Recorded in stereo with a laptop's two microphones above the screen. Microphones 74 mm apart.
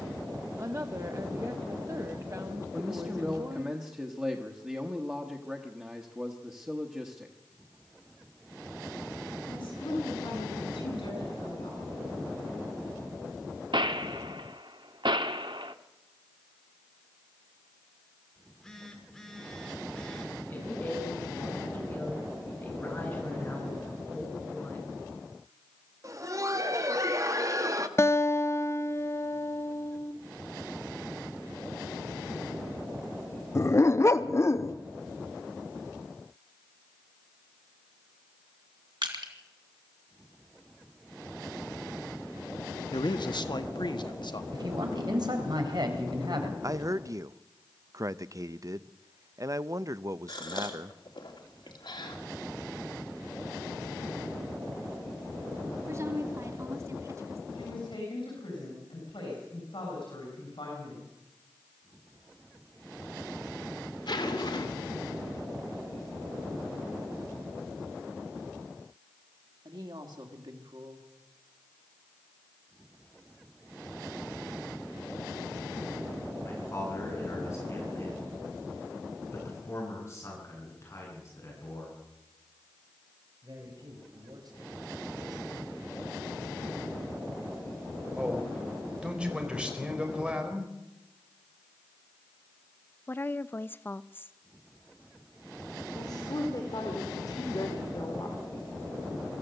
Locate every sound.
0.6 s a woman speaking: 40° right (ahead or behind), 0.7 m
2.7 s a man speaking: 15° right (ahead or behind), 1.2 m
9.5 s a woman speaking: 80° left, 10 m
13.7 s a gunshot: 80° right, 0.9 m
18.4 s a phone buzzing: 5° left (ahead or behind), 3 m
20.5 s a man speaking: 20° left (ahead or behind), 8.5 m
26.0 s laughter: 45° right (ahead or behind), 1.9 m
28.0 s a guitar: 35° left (ahead or behind), 0.9 m
33.5 s a dog barking: 35° left (ahead or behind), 0.6 m
39.0 s crushing: 70° right (ahead or behind), 2.5 m
42.9 s a man speaking: 65° left (ahead or behind), 1.4 m
44.5 s a man speaking: 65° right (ahead or behind), 4 m
46.6 s a man speaking: 45° right (ahead or behind), 0.5 m
50.3 s a gasp: 70° left (ahead or behind), 2.5 m
55.9 s a woman speaking: 40° right (ahead or behind), 2.5 m
57.5 s a woman speaking: 80° left, 6.5 m
64.1 s a zipper: 70° left (ahead or behind), 2 m
69.7 s a woman speaking: 60° right (ahead or behind), 2.5 m
76.4 s a man speaking: 35° left (ahead or behind), 9 m
83.4 s a man speaking: 55° right (ahead or behind), 5 m
88.2 s a man speaking: 15° right (ahead or behind), 4.5 m
93.1 s a woman speaking: 25° left (ahead or behind), 0.7 m
96.0 s a woman speaking: 55° left (ahead or behind), 3.5 m